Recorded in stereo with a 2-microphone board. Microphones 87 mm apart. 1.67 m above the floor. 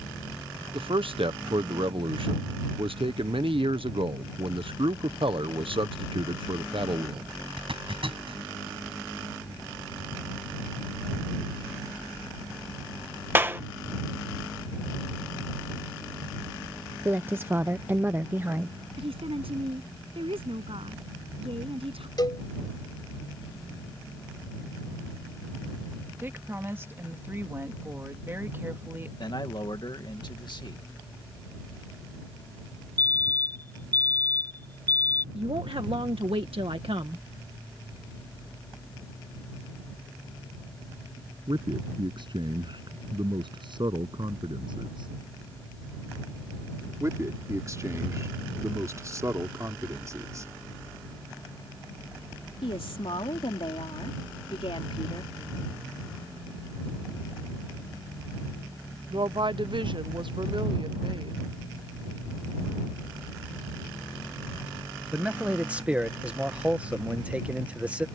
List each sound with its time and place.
0.7 s a man speaking: 70° right (ahead or behind)
7.6 s a zipper: 75° right (ahead or behind)
13.3 s a clap: 25° right (ahead or behind)
17.1 s a woman speaking: 20° right (ahead or behind)
19.0 s a woman speaking: 85° right
22.2 s a cowbell: 50° left (ahead or behind)
26.2 s a woman speaking: 25° right (ahead or behind)
29.2 s a man speaking: 55° left (ahead or behind)
33.0 s a fire alarm: 50° right (ahead or behind)
35.3 s a woman speaking: 75° right (ahead or behind)
41.5 s a man speaking: 60° right (ahead or behind)
47.0 s a man speaking: 35° right (ahead or behind)
52.6 s a woman speaking: 80° left
59.1 s a woman speaking: 60° right (ahead or behind)
65.1 s a man speaking: 15° right (ahead or behind)